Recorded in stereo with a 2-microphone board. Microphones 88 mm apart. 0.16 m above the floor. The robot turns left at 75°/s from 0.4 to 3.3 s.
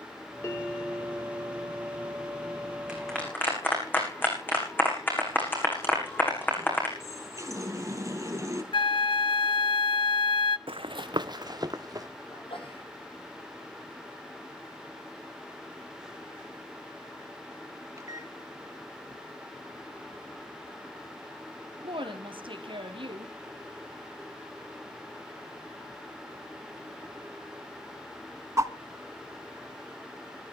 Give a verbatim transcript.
Gordon must take care of you.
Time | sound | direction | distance
0.4 | a bell | 30° left | 5.5 m
2.9 | a clap | 10° right (ahead or behind) | 7.5 m
7.0 | a running tap | 35° right (ahead or behind) | 2.5 m
8.7 | a flute | 70° left (ahead or behind) | 0.5 m
10.7 | running footsteps | 80° right | 0.6 m
12.3 | a sneeze | 75° left (ahead or behind) | 5.5 m
18.0 | a microwave | 30° right (ahead or behind) | 1.1 m
21.8 | a woman speaking | 70° right (ahead or behind) | 4.5 m
28.6 | a whoosh | 35° right (ahead or behind) | 1.3 m